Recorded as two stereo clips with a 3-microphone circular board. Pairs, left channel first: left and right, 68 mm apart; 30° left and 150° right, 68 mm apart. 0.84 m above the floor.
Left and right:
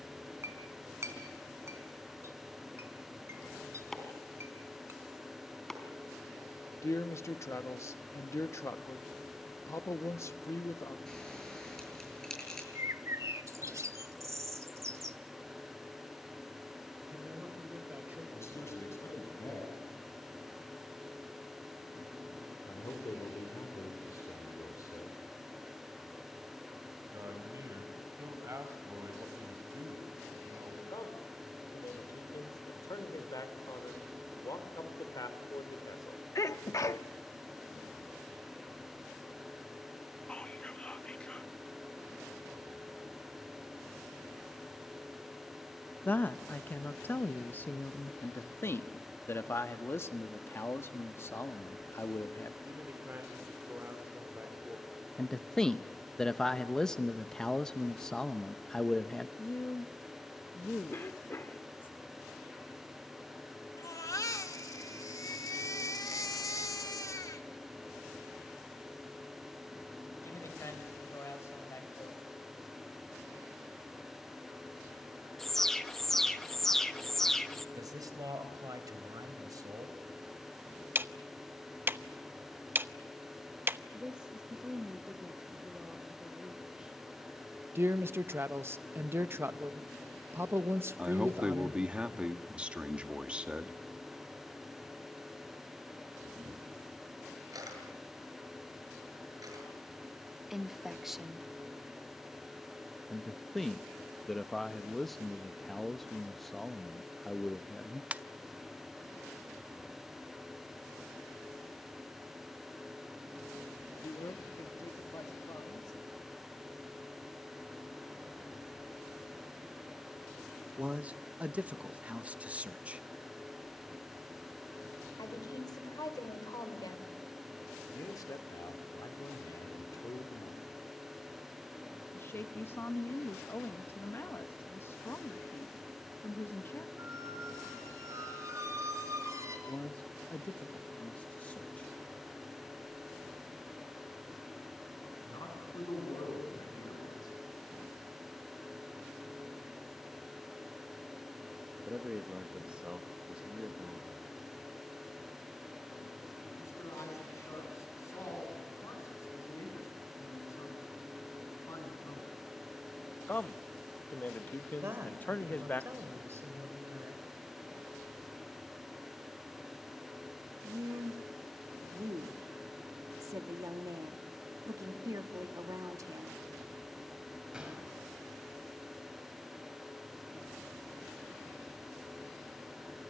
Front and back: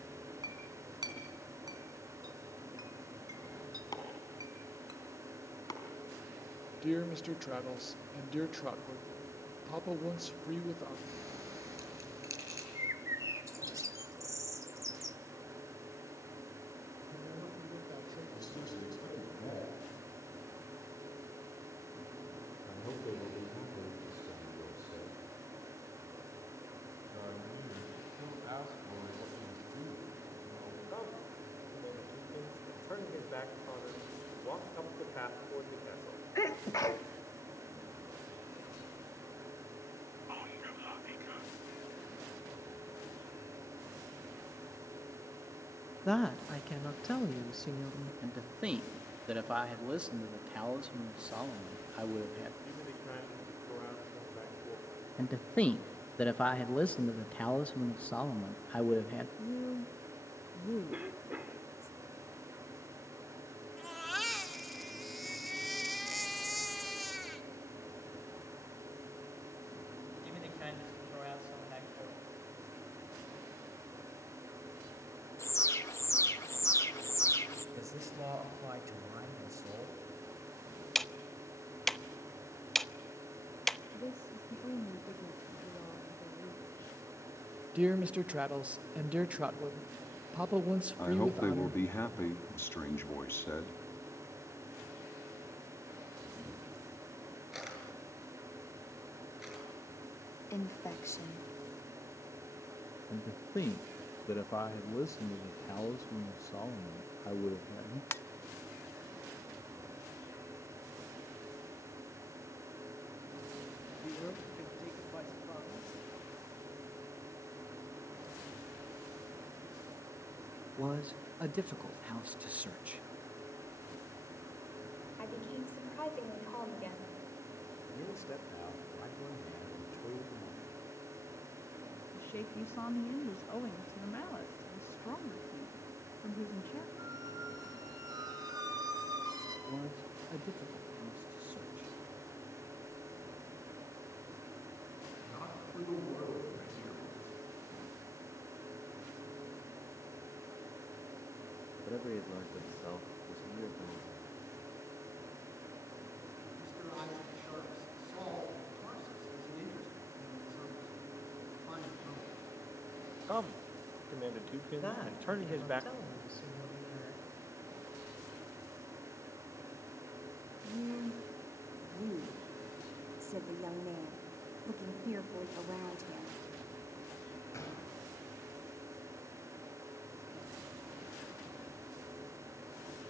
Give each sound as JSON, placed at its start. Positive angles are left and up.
{"t": 0.4, "sound": "a clink", "azimuth_deg": -135, "distance_m": 4.0}
{"t": 3.9, "sound": "chopping", "azimuth_deg": 5, "distance_m": 4.0}
{"t": 6.8, "sound": "a man speaking", "azimuth_deg": 120, "distance_m": 1.1}
{"t": 11.1, "sound": "a bell", "azimuth_deg": 170, "distance_m": 8.5}
{"t": 12.8, "sound": "a bird", "azimuth_deg": -120, "distance_m": 1.0}
{"t": 17.0, "sound": "a man speaking", "azimuth_deg": -155, "distance_m": 4.5}
{"t": 18.3, "sound": "a man speaking", "azimuth_deg": 45, "distance_m": 7.5}
{"t": 22.7, "sound": "a man speaking", "azimuth_deg": 65, "distance_m": 3.5}
{"t": 27.1, "sound": "a man speaking", "azimuth_deg": -135, "distance_m": 4.0}
{"t": 30.9, "sound": "a man speaking", "azimuth_deg": 80, "distance_m": 3.5}
{"t": 36.4, "sound": "a sneeze", "azimuth_deg": 60, "distance_m": 1.1}
{"t": 40.3, "sound": "whispering", "azimuth_deg": 160, "distance_m": 0.9}
{"t": 46.0, "sound": "a woman speaking", "azimuth_deg": 105, "distance_m": 0.6}
{"t": 48.2, "sound": "a man speaking", "azimuth_deg": 135, "distance_m": 1.2}
{"t": 52.6, "sound": "a man speaking", "azimuth_deg": -35, "distance_m": 2.5}
{"t": 55.2, "sound": "a man speaking", "azimuth_deg": 30, "distance_m": 0.7}
{"t": 59.4, "sound": "a woman speaking", "azimuth_deg": 50, "distance_m": 0.6}
{"t": 60.9, "sound": "a cough", "azimuth_deg": 145, "distance_m": 2.0}
{"t": 63.8, "sound": "a baby crying", "azimuth_deg": 120, "distance_m": 1.8}
{"t": 70.2, "sound": "a man speaking", "azimuth_deg": 135, "distance_m": 4.0}
{"t": 75.4, "sound": "an alarm", "azimuth_deg": 10, "distance_m": 1.1}
{"t": 77.8, "sound": "a man speaking", "azimuth_deg": -110, "distance_m": 3.5}
{"t": 81.0, "sound": "ticking", "azimuth_deg": -55, "distance_m": 0.8}
{"t": 83.9, "sound": "a woman speaking", "azimuth_deg": -15, "distance_m": 1.4}
{"t": 87.8, "sound": "a man speaking", "azimuth_deg": -90, "distance_m": 0.8}
{"t": 91.0, "sound": "a man speaking", "azimuth_deg": -20, "distance_m": 1.6}
{"t": 96.2, "sound": "a camera shutter", "azimuth_deg": -65, "distance_m": 8.0}
{"t": 100.5, "sound": "a woman speaking", "azimuth_deg": -5, "distance_m": 0.7}
{"t": 103.1, "sound": "a man speaking", "azimuth_deg": 5, "distance_m": 0.5}
{"t": 108.1, "sound": "a ringtone", "azimuth_deg": -25, "distance_m": 0.8}
{"t": 113.9, "sound": "a man speaking", "azimuth_deg": 105, "distance_m": 1.3}
{"t": 120.8, "sound": "a man speaking", "azimuth_deg": -125, "distance_m": 0.7}
{"t": 125.2, "sound": "a woman speaking", "azimuth_deg": 90, "distance_m": 3.0}
{"t": 127.9, "sound": "a man speaking", "azimuth_deg": 75, "distance_m": 2.0}
{"t": 132.1, "sound": "a woman speaking", "azimuth_deg": 60, "distance_m": 1.2}
{"t": 137.0, "sound": "a squeak", "azimuth_deg": -130, "distance_m": 5.0}
{"t": 139.7, "sound": "a man speaking", "azimuth_deg": 150, "distance_m": 1.0}
{"t": 145.2, "sound": "a man speaking", "azimuth_deg": 85, "distance_m": 10.0}
{"t": 151.9, "sound": "a man speaking", "azimuth_deg": -20, "distance_m": 0.9}
{"t": 156.6, "sound": "a man speaking", "azimuth_deg": 130, "distance_m": 7.5}
{"t": 163.3, "sound": "a man speaking", "azimuth_deg": 150, "distance_m": 0.6}
{"t": 164.8, "sound": "a woman speaking", "azimuth_deg": -40, "distance_m": 3.5}
{"t": 170.6, "sound": "a woman speaking", "azimuth_deg": -110, "distance_m": 1.7}
{"t": 177.5, "sound": "a gunshot", "azimuth_deg": -15, "distance_m": 6.0}